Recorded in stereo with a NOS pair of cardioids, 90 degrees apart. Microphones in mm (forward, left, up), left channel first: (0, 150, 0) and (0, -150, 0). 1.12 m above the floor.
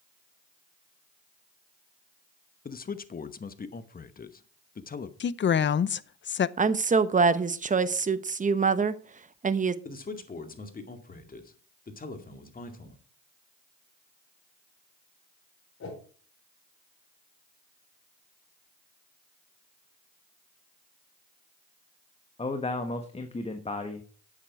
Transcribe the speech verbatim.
But the switchboards must be operated. The tele- He grounds. Se- I'm so glad his choice suits you, Mother. And he is. But the switchboards must be operated. The telephone was vital. O thou most impudent body,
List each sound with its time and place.
2.6 s a man speaking: 30° left, 1.1 m
5.2 s a woman speaking: 40° left, 0.7 m
6.6 s a woman speaking: 25° right, 1.0 m
9.8 s a man speaking: 30° left, 2 m
15.8 s a whoosh: 45° left, 4.5 m
22.4 s a man speaking: 20° left, 1.4 m